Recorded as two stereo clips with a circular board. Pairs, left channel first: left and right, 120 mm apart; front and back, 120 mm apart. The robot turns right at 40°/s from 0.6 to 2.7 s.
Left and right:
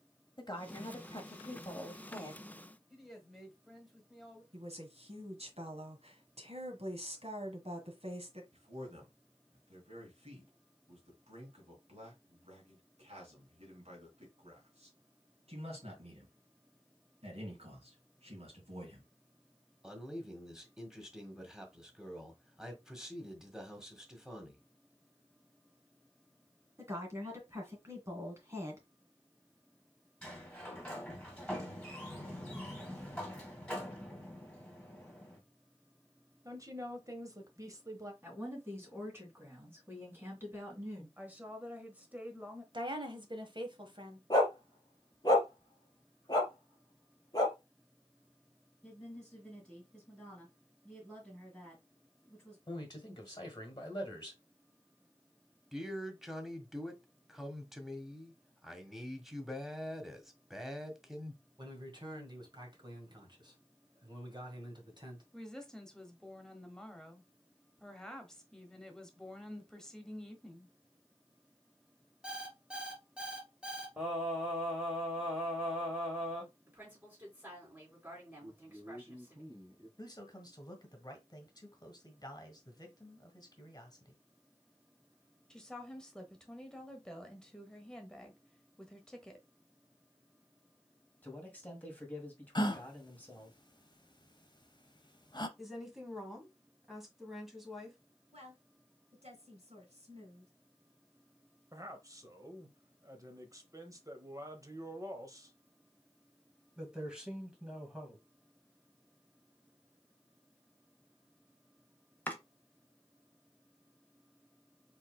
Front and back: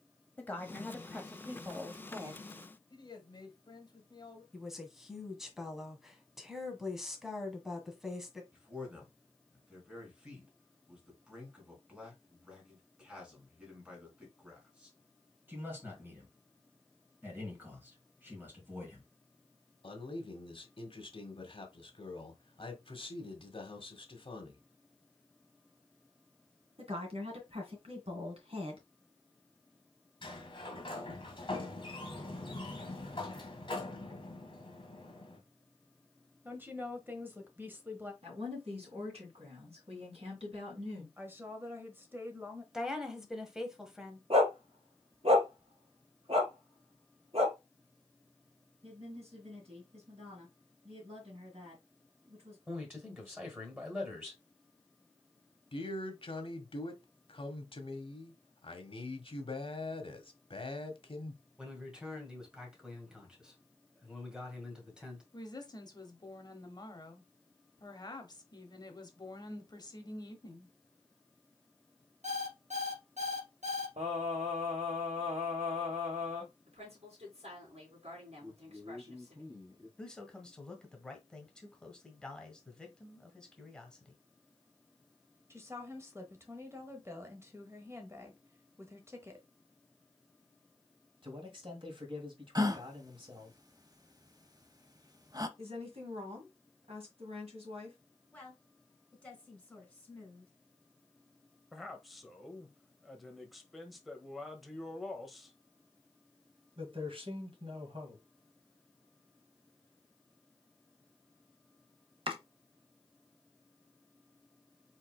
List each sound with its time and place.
0.4 s a woman speaking: 70° left, 1.4 m; by 2.5 s 145° left, 1.4 m
2.9 s a man speaking: straight ahead, 1.8 m
4.5 s a woman speaking: 95° right, 1.6 m
8.5 s a man speaking: 100° right, 3 m
15.5 s a man speaking: 105° right, 3 m
19.8 s a man speaking: 5° right, 1.5 m
26.8 s a woman speaking: 155° right, 2.5 m
30.2 s a sliding door: 10° left, 1.8 m
36.5 s a woman speaking: 120° right, 1.1 m
38.2 s a woman speaking: 160° right, 3.5 m
41.2 s a woman speaking: 140° right, 1.2 m
42.7 s a woman speaking: 95° right, 1.3 m
44.3 s a dog barking: 145° left, 1.7 m
48.8 s a woman speaking: 170° left, 2 m
52.7 s a man speaking: 115° left, 1.9 m
55.7 s a man speaking: 5° right, 1.3 m
61.6 s a man speaking: 100° right, 1.9 m
65.3 s a woman speaking: 10° left, 1.2 m
72.2 s an alarm clock: 170° right, 1.8 m
74.0 s singing: 170° right, 3 m
76.7 s a woman speaking: 165° right, 3.5 m
78.4 s a man speaking: 145° right, 2 m
80.0 s a man speaking: 80° left, 1.6 m
85.5 s a woman speaking: 165° left, 1.2 m
91.2 s a man speaking: 165° left, 1.9 m
92.5 s a gasp: 130° left, 0.6 m
95.6 s a woman speaking: 175° right, 1.9 m
98.3 s a woman speaking: 80° right, 3 m
101.7 s a man speaking: 90° right, 1.1 m
106.8 s a man speaking: 170° right, 2 m
112.3 s chopping: 160° left, 0.9 m